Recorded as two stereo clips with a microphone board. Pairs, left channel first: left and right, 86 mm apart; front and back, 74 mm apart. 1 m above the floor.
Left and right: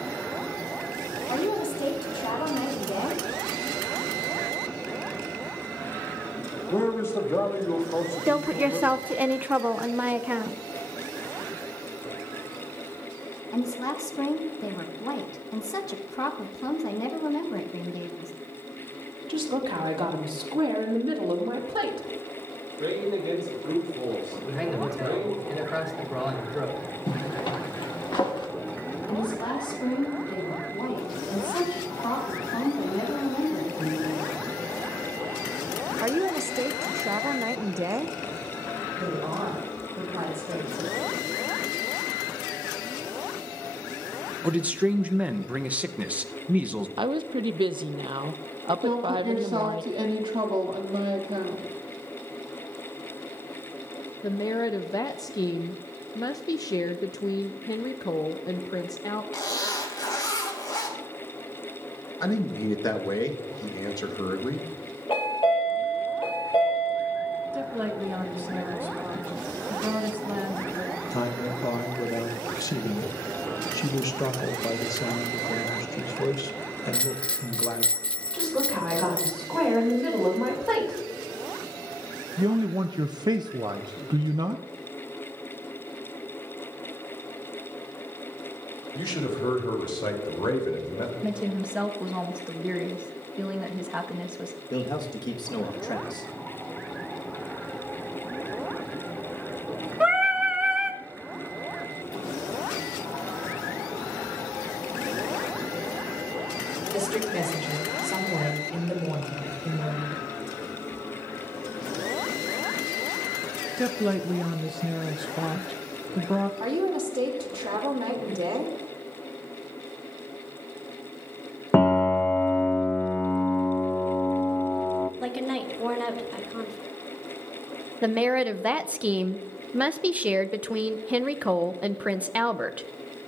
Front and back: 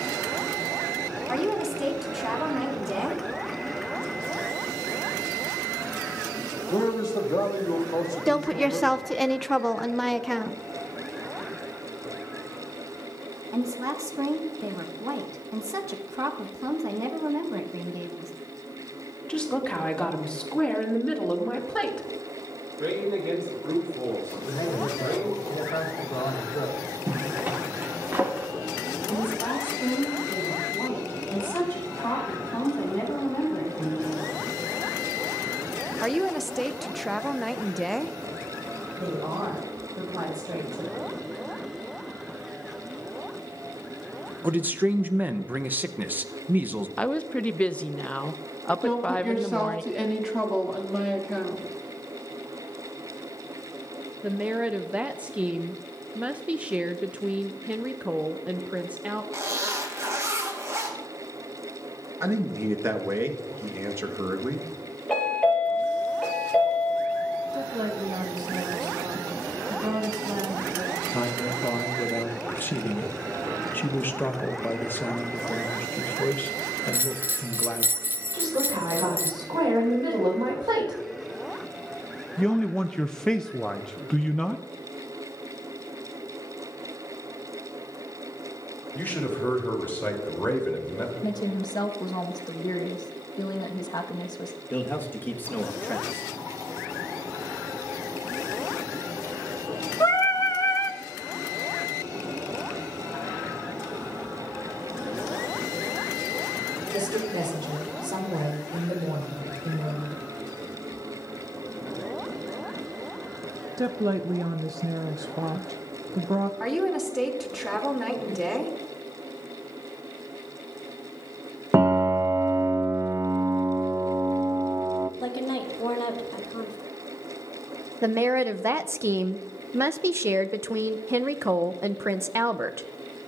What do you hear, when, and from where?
1.3 s a woman speaking: 95° left, 3 m
6.7 s a man speaking: 30° left, 2 m
8.3 s a woman speaking: 90° right, 0.5 m
13.5 s a woman speaking: 140° left, 1.7 m
19.3 s a woman speaking: 75° right, 2.5 m
22.8 s a man speaking: 135° right, 4 m
24.5 s a man speaking: 5° right, 2.5 m
27.1 s a zipper: 120° left, 1.6 m
29.1 s a woman speaking: 60° left, 8 m
36.0 s a woman speaking: 90° right, 0.6 m
39.0 s a woman speaking: 145° right, 6 m
44.4 s a man speaking: 145° right, 0.7 m
47.0 s a woman speaking: 75° right, 0.6 m
48.8 s a woman speaking: 95° right, 2.5 m
54.2 s a woman speaking: 115° left, 0.5 m
59.3 s a zipper: 130° left, 3 m
62.2 s a man speaking: 130° left, 1.4 m
65.1 s a chime: 80° left, 5.5 m
67.5 s a woman speaking: 155° right, 2.5 m
71.1 s a man speaking: 55° left, 1.1 m
76.9 s a bell: 150° left, 0.5 m
78.3 s a woman speaking: 175° left, 7.5 m
82.4 s a man speaking: 80° right, 0.6 m
89.0 s a man speaking: 65° left, 3.5 m
91.2 s a woman speaking: 15° right, 1.3 m
94.7 s a man speaking: 60° left, 1.4 m
100.0 s singing: 15° right, 1.0 m
106.9 s a woman speaking: 175° right, 4 m
113.8 s a woman speaking: 175° right, 0.6 m
116.6 s a woman speaking: 95° right, 3 m
121.7 s a piano: 145° left, 0.6 m
125.2 s a woman speaking: straight ahead, 2 m
128.0 s a woman speaking: 155° right, 0.6 m